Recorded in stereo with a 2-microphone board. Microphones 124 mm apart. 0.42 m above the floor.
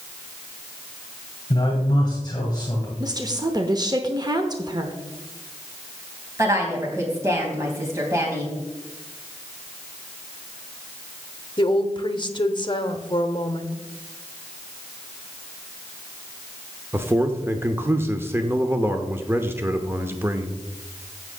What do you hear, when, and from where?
1.5 s a man speaking: 35° left (ahead or behind), 2.5 m
3.0 s a woman speaking: 30° right (ahead or behind), 0.9 m
6.4 s a woman speaking: 25° right (ahead or behind), 3.5 m
11.6 s a woman speaking: 40° left (ahead or behind), 0.9 m
16.9 s a man speaking: 20° right (ahead or behind), 0.8 m